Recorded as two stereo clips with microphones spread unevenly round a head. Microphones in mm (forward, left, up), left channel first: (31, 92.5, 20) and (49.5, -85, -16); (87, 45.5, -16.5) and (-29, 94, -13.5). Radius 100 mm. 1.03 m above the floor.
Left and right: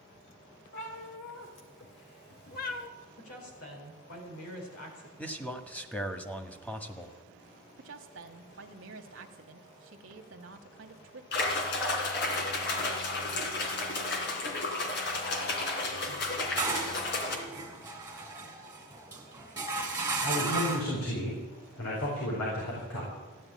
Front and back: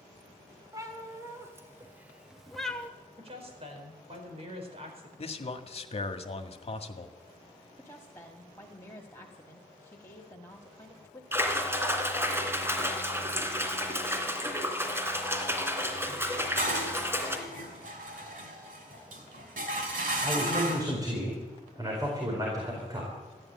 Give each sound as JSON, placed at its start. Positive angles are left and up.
{"t": 0.7, "sound": "a cat meowing", "azimuth_deg": 95, "distance_m": 3.0}
{"t": 3.2, "sound": "a woman speaking", "azimuth_deg": 120, "distance_m": 4.5}
{"t": 5.2, "sound": "a man speaking", "azimuth_deg": 10, "distance_m": 1.8}
{"t": 7.8, "sound": "a woman speaking", "azimuth_deg": -100, "distance_m": 1.6}
{"t": 11.3, "sound": "a splash", "azimuth_deg": 90, "distance_m": 2.5}
{"t": 16.4, "sound": "dishes clattering", "azimuth_deg": -165, "distance_m": 2.5}
{"t": 20.2, "sound": "a man speaking", "azimuth_deg": 100, "distance_m": 4.5}